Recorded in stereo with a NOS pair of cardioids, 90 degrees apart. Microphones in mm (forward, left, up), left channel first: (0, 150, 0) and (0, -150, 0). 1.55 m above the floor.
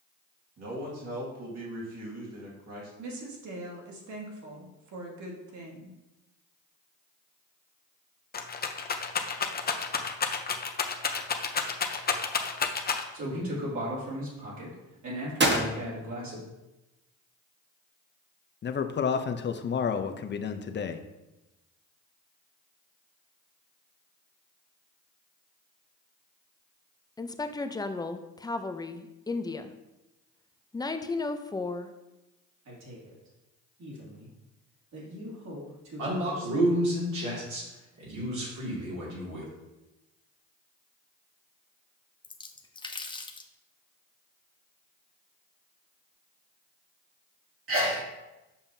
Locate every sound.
0.6 s a man speaking: 55° right, 2 m
3.0 s a woman speaking: 65° right, 1.7 m
8.3 s a rattle: 30° left, 0.7 m
13.1 s a man speaking: 65° right, 3 m
15.4 s a gunshot: 35° right, 1.2 m
18.6 s a man speaking: 35° left, 0.6 m
27.2 s a woman speaking: 10° left, 0.5 m
32.6 s a man speaking: 60° right, 3 m
36.0 s a man speaking: 65° right, 2.5 m
42.2 s a splash: 15° left, 0.6 m
47.7 s a sneeze: 45° right, 2.5 m